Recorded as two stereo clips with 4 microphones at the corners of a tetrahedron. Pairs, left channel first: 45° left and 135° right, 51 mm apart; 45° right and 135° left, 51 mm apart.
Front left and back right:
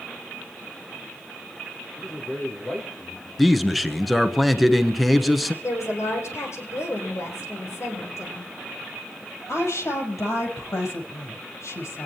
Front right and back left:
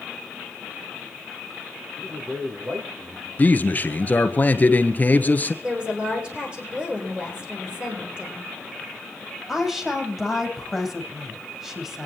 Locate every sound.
2.0 s a man speaking: 130° left, 5 m
3.4 s a man speaking: 45° right, 1.2 m
5.6 s a woman speaking: 70° left, 6 m
9.5 s a woman speaking: 55° left, 4 m